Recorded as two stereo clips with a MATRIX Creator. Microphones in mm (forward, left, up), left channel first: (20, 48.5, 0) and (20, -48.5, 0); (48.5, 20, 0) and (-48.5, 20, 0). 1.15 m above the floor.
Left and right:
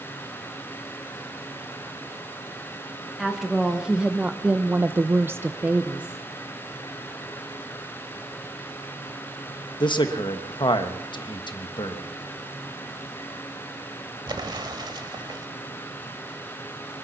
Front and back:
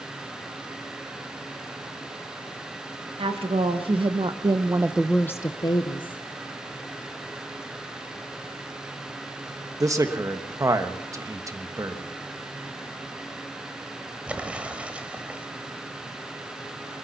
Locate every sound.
3.2 s a woman speaking: 175° right, 1.7 m; by 6.2 s 15° right, 1.2 m
9.8 s a man speaking: 125° left, 1.2 m
14.3 s an explosion: 105° right, 1.3 m